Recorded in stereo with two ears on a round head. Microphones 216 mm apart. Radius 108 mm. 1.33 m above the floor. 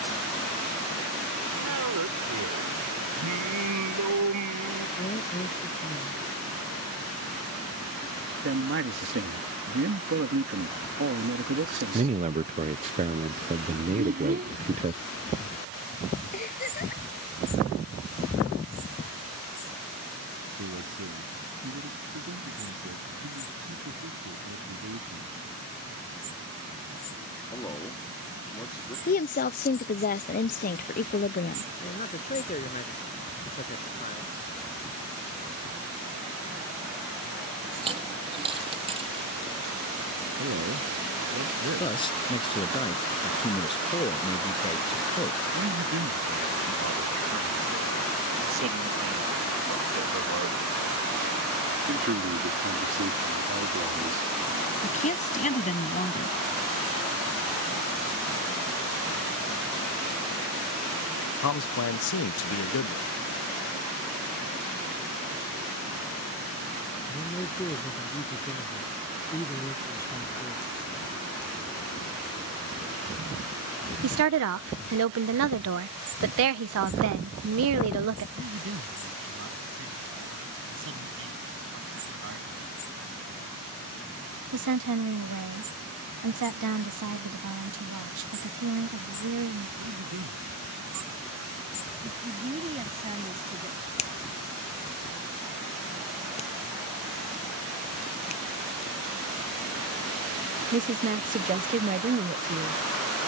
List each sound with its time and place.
1.6 s a woman speaking: 85° right; by 3.0 s 70° right (ahead or behind)
3.2 s singing: 80° right
5.0 s a woman speaking: 25° left (ahead or behind)
8.4 s a man speaking: 55° right (ahead or behind)
11.9 s a man speaking: 30° right (ahead or behind)
14.0 s a child speaking: 35° right (ahead or behind)
16.3 s a giggle: 35° left (ahead or behind)
20.5 s a man speaking: 60° right (ahead or behind)
27.5 s a man speaking: 20° left (ahead or behind)
29.1 s a woman speaking: 35° left (ahead or behind)
31.8 s a man speaking: 30° left (ahead or behind)
37.8 s a dropped coin: 25° right (ahead or behind)
40.4 s a man speaking: 50° right (ahead or behind)
41.8 s a man speaking: 20° left (ahead or behind)
45.5 s a man speaking: 60° right (ahead or behind)
51.9 s a man speaking: 50° right (ahead or behind)
54.8 s a woman speaking: 30° left (ahead or behind)
61.4 s a man speaking: 65° left (ahead or behind)
67.1 s a man speaking: 10° left (ahead or behind)
74.0 s a woman speaking: 65° right (ahead or behind)
78.3 s a man speaking: 55° right (ahead or behind)
84.5 s a woman speaking: 85° right
89.8 s a man speaking: 85° right
92.0 s a woman speaking: 25° right (ahead or behind)
94.0 s a finger snap: 25° left (ahead or behind)
100.7 s a woman speaking: 35° right (ahead or behind)